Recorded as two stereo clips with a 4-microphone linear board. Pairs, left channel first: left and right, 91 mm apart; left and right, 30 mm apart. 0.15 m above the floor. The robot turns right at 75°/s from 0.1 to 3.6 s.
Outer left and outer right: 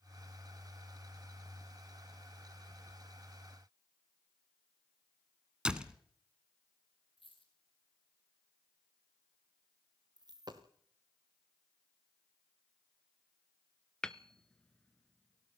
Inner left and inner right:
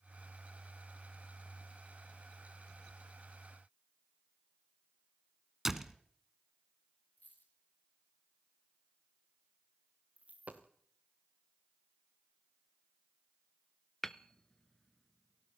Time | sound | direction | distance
5.7 | a door slam | 10° right (ahead or behind) | 1.0 m
7.2 | a dropped coin | 75° left (ahead or behind) | 5.5 m
10.2 | a dropped coin | 50° right (ahead or behind) | 2.5 m
14.0 | hammering | 10° left (ahead or behind) | 0.6 m